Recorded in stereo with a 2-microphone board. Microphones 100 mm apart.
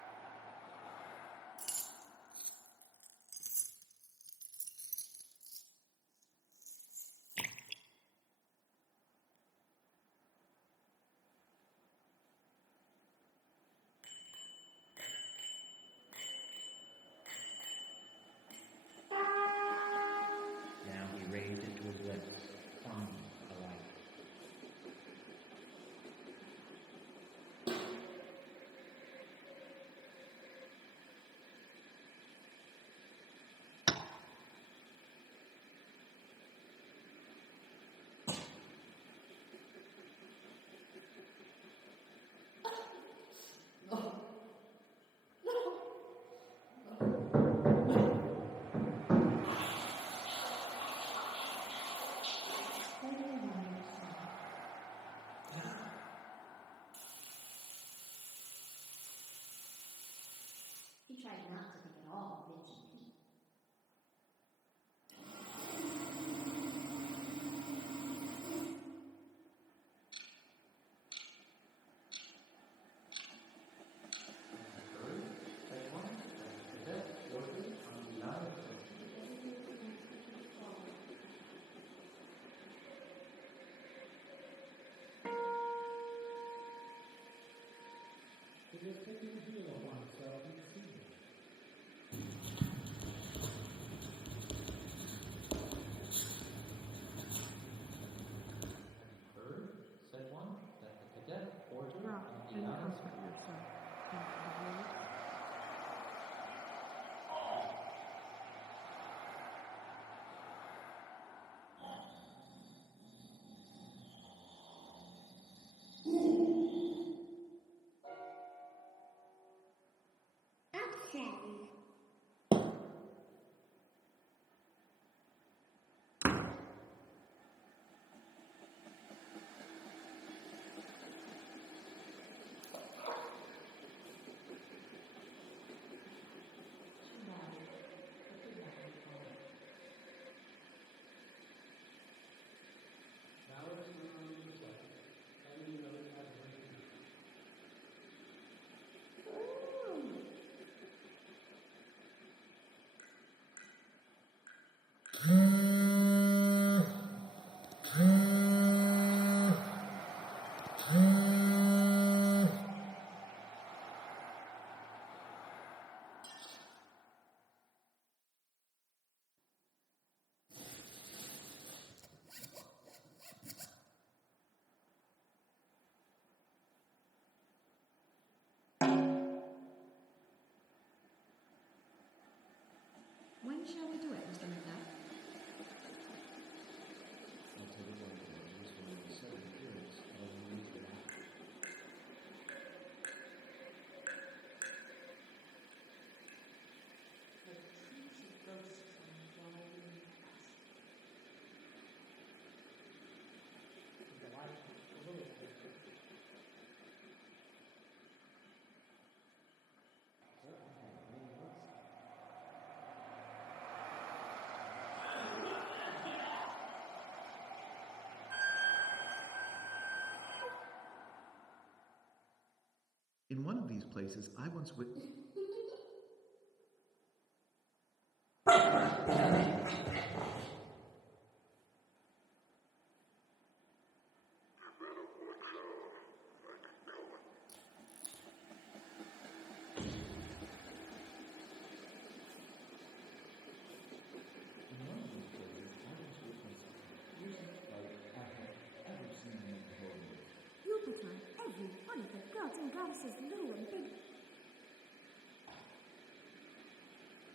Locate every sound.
1.6 s keys jangling: centre (ahead or behind), 1.6 m; by 7.8 s 30° left (ahead or behind), 3 m
7.4 s a splash: 10° left (ahead or behind), 0.5 m
14.0 s a bicycle bell: 15° right (ahead or behind), 4 m
19.1 s a trumpet: 55° right (ahead or behind), 3 m
20.8 s a man speaking: 15° left (ahead or behind), 2.5 m
27.7 s a snare drum: 60° right (ahead or behind), 4.5 m
33.9 s tapping: 50° right (ahead or behind), 0.5 m
38.3 s crushing: 30° right (ahead or behind), 1.6 m
42.6 s crying: 55° left (ahead or behind), 5.5 m
47.0 s hammering: 5° left (ahead or behind), 4.5 m
49.4 s dripping: 70° left (ahead or behind), 3.5 m
52.9 s a woman speaking: 60° right (ahead or behind), 3 m
55.4 s a gasp: 75° right (ahead or behind), 7.5 m
56.9 s frying: 80° right, 4.5 m
61.1 s a woman speaking: 20° left (ahead or behind), 3.5 m
65.1 s sawing: 50° right (ahead or behind), 6 m
70.1 s ticking: 50° right (ahead or behind), 1.9 m
74.5 s a man speaking: 15° right (ahead or behind), 7.5 m
78.9 s a woman speaking: 45° left (ahead or behind), 3 m
85.2 s a guitar: 15° right (ahead or behind), 3 m
88.7 s a man speaking: 60° right (ahead or behind), 3 m
92.1 s writing: 60° left (ahead or behind), 2 m
99.0 s a man speaking: 50° right (ahead or behind), 5 m
102.0 s a woman speaking: 15° right (ahead or behind), 1.2 m
107.3 s a shout: 15° right (ahead or behind), 8 m
111.8 s snoring: 80° right, 5.5 m
116.0 s a shout: 45° right (ahead or behind), 6 m
118.0 s a piano: 70° left (ahead or behind), 6.5 m
120.7 s a child speaking: 10° left (ahead or behind), 2 m
122.5 s a thud: 55° right (ahead or behind), 0.9 m
126.2 s a door slam: 20° right (ahead or behind), 0.8 m
132.6 s a splash: 75° left (ahead or behind), 4 m
137.0 s a woman speaking: 75° left (ahead or behind), 4 m
143.5 s a man speaking: 75° left (ahead or behind), 5 m
149.2 s a cat meowing: 10° right (ahead or behind), 3.5 m
153.0 s tapping: 60° left (ahead or behind), 3.5 m
155.1 s a phone buzzing: 55° left (ahead or behind), 1.0 m
166.2 s dishes clattering: 50° left (ahead or behind), 3 m
170.5 s crumpling: 55° right (ahead or behind), 7.5 m
171.9 s a zipper: 5° right (ahead or behind), 1.3 m
178.8 s a snare drum: 25° left (ahead or behind), 2.5 m
183.4 s a woman speaking: 5° left (ahead or behind), 1.2 m
187.6 s a man speaking: 55° right (ahead or behind), 2.5 m
191.1 s tapping: 55° right (ahead or behind), 2.5 m
197.4 s a woman speaking: 30° left (ahead or behind), 6.5 m
204.1 s a man speaking: 25° left (ahead or behind), 4 m
210.3 s a man speaking: 10° right (ahead or behind), 4 m
214.9 s a cough: 65° left (ahead or behind), 3.5 m
218.3 s a flute: 25° right (ahead or behind), 1.0 m
223.3 s a man speaking: 10° left (ahead or behind), 1.2 m
224.9 s a giggle: 50° right (ahead or behind), 7 m
228.5 s a dog barking: 30° left (ahead or behind), 4.5 m
234.6 s laughter: 30° left (ahead or behind), 1.2 m
237.5 s a camera shutter: 40° left (ahead or behind), 3.5 m
239.8 s a pop: 10° left (ahead or behind), 7.5 m
244.7 s a man speaking: 60° left (ahead or behind), 3 m
250.7 s a woman speaking: 25° right (ahead or behind), 1.2 m
255.5 s tapping: 65° right (ahead or behind), 7.5 m